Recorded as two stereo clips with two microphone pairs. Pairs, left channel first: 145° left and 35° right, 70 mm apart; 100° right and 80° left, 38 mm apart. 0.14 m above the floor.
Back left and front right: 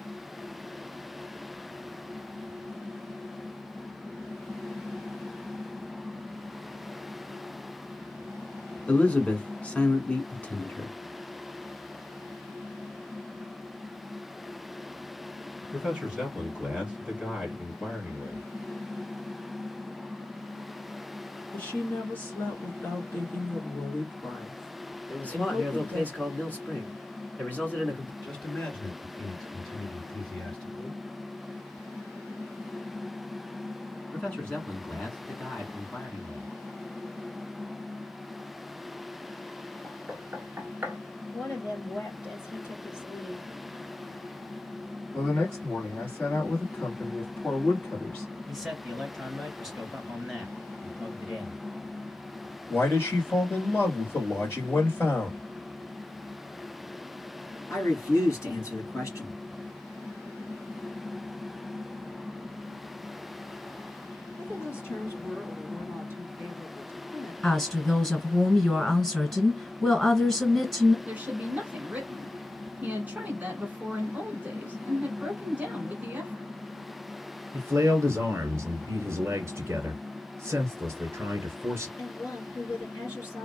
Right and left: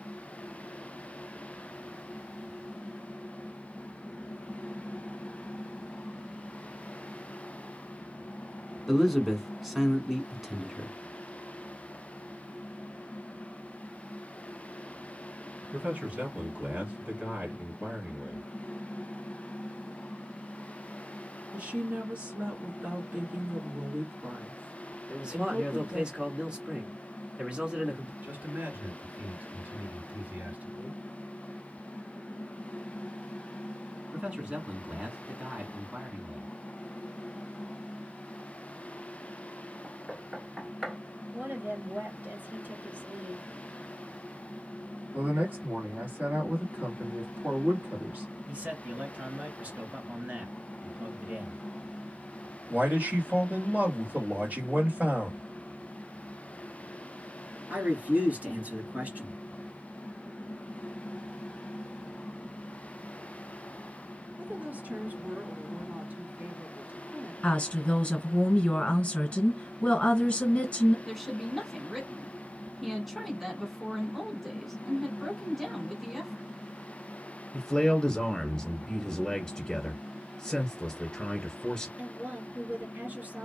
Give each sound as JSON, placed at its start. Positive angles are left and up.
{"t": 8.9, "sound": "a man speaking", "azimuth_deg": 155, "distance_m": 1.0}
{"t": 15.7, "sound": "a man speaking", "azimuth_deg": 45, "distance_m": 1.7}
{"t": 21.5, "sound": "a woman speaking", "azimuth_deg": 95, "distance_m": 1.4}
{"t": 25.1, "sound": "a man speaking", "azimuth_deg": 105, "distance_m": 1.3}
{"t": 28.2, "sound": "a man speaking", "azimuth_deg": 75, "distance_m": 2.5}
{"t": 34.1, "sound": "a man speaking", "azimuth_deg": 90, "distance_m": 1.3}
{"t": 39.8, "sound": "knocking", "azimuth_deg": 0, "distance_m": 1.0}
{"t": 41.3, "sound": "a woman speaking", "azimuth_deg": 90, "distance_m": 2.0}
{"t": 45.1, "sound": "a man speaking", "azimuth_deg": 75, "distance_m": 2.0}
{"t": 48.5, "sound": "a man speaking", "azimuth_deg": 50, "distance_m": 2.0}
{"t": 52.7, "sound": "a man speaking", "azimuth_deg": 95, "distance_m": 1.9}
{"t": 57.7, "sound": "a man speaking", "azimuth_deg": 105, "distance_m": 2.0}
{"t": 64.4, "sound": "a woman speaking", "azimuth_deg": 100, "distance_m": 2.5}
{"t": 67.4, "sound": "a woman speaking", "azimuth_deg": -145, "distance_m": 1.4}
{"t": 71.0, "sound": "a woman speaking", "azimuth_deg": -10, "distance_m": 1.1}
{"t": 77.5, "sound": "a man speaking", "azimuth_deg": -40, "distance_m": 1.5}
{"t": 82.0, "sound": "a woman speaking", "azimuth_deg": 110, "distance_m": 2.5}